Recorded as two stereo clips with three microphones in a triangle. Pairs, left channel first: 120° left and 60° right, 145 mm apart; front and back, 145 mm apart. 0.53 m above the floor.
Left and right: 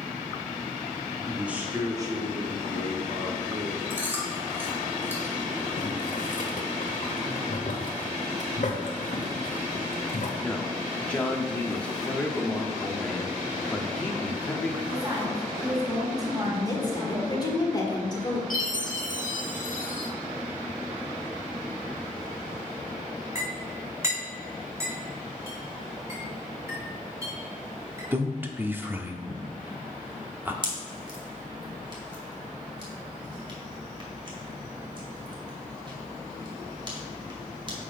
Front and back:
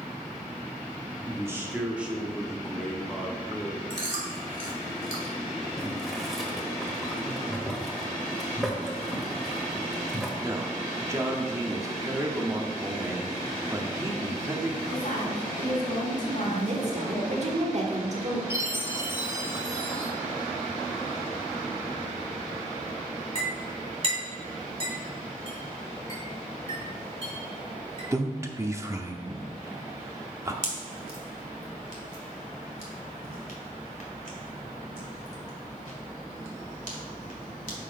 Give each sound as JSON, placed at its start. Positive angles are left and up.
{"t": 1.2, "sound": "a man speaking", "azimuth_deg": -145, "distance_m": 1.2}
{"t": 3.9, "sound": "chewing", "azimuth_deg": -135, "distance_m": 2.0}
{"t": 5.8, "sound": "boiling", "azimuth_deg": 90, "distance_m": 1.1}
{"t": 10.4, "sound": "a man speaking", "azimuth_deg": -175, "distance_m": 0.9}
{"t": 14.9, "sound": "a woman speaking", "azimuth_deg": 0, "distance_m": 2.5}
{"t": 16.4, "sound": "a woman speaking", "azimuth_deg": 175, "distance_m": 1.4}
{"t": 18.5, "sound": "a chime", "azimuth_deg": 110, "distance_m": 1.4}
{"t": 23.4, "sound": "a clink", "azimuth_deg": -130, "distance_m": 3.0}
{"t": 28.1, "sound": "a man speaking", "azimuth_deg": -125, "distance_m": 0.8}
{"t": 30.6, "sound": "a pop", "azimuth_deg": -5, "distance_m": 1.9}